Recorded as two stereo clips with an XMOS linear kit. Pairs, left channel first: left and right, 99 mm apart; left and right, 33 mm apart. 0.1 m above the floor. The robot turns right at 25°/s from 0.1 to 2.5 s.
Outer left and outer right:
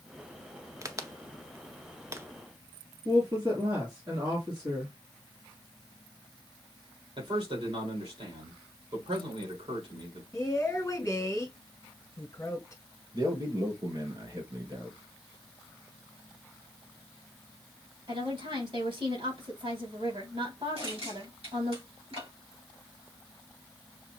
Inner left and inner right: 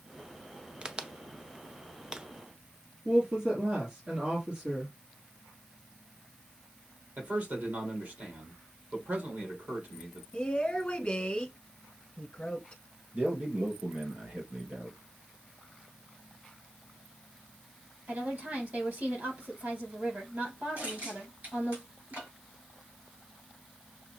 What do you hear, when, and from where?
0.8 s a crack: 30° right (ahead or behind), 0.5 m; by 2.3 s 25° right (ahead or behind), 0.5 m
3.0 s a woman speaking: 40° right (ahead or behind), 2.0 m
7.2 s a man speaking: 60° right (ahead or behind), 3 m
10.3 s a woman speaking: 30° left (ahead or behind), 1.6 m
13.1 s a man speaking: 45° right (ahead or behind), 2.5 m
18.1 s a woman speaking: 60° right (ahead or behind), 4 m
20.8 s crushing: 70° right (ahead or behind), 3.5 m